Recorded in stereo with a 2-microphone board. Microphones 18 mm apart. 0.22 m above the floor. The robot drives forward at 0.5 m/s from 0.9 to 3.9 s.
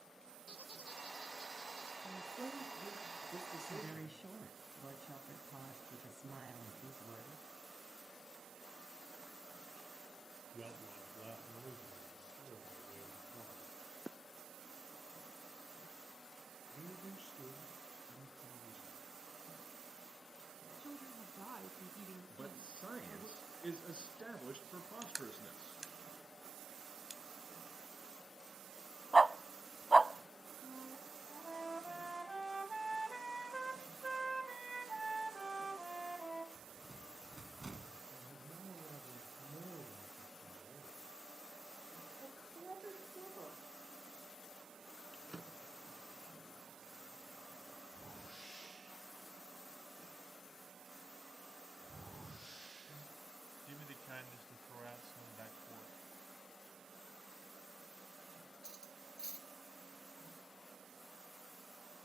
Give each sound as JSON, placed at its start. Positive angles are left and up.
{"t": 0.5, "sound": "a squeak", "side_deg": -80, "distance_m": 2.0}
{"t": 2.0, "sound": "a woman speaking", "side_deg": -10, "distance_m": 8.0}
{"t": 3.7, "sound": "a woman speaking", "side_deg": 5, "distance_m": 1.5}
{"t": 10.5, "sound": "a man speaking", "side_deg": 45, "distance_m": 5.5}
{"t": 16.7, "sound": "a man speaking", "side_deg": 45, "distance_m": 4.5}
{"t": 20.8, "sound": "a woman speaking", "side_deg": -50, "distance_m": 2.5}
{"t": 22.3, "sound": "a man speaking", "side_deg": -60, "distance_m": 3.0}
{"t": 25.0, "sound": "crushing", "side_deg": -15, "distance_m": 1.2}
{"t": 29.1, "sound": "a dog barking", "side_deg": 20, "distance_m": 0.6}
{"t": 30.6, "sound": "a flute", "side_deg": 20, "distance_m": 1.5}
{"t": 36.5, "sound": "a rattle", "side_deg": 10, "distance_m": 2.0}
{"t": 38.1, "sound": "a man speaking", "side_deg": 20, "distance_m": 3.5}
{"t": 42.2, "sound": "a woman speaking", "side_deg": -20, "distance_m": 9.0}
{"t": 45.1, "sound": "a drawer", "side_deg": 30, "distance_m": 1.4}
{"t": 47.9, "sound": "a whoosh", "side_deg": 10, "distance_m": 7.0}
{"t": 53.7, "sound": "a man speaking", "side_deg": 15, "distance_m": 1.1}
{"t": 58.6, "sound": "cutlery clinking", "side_deg": -45, "distance_m": 2.0}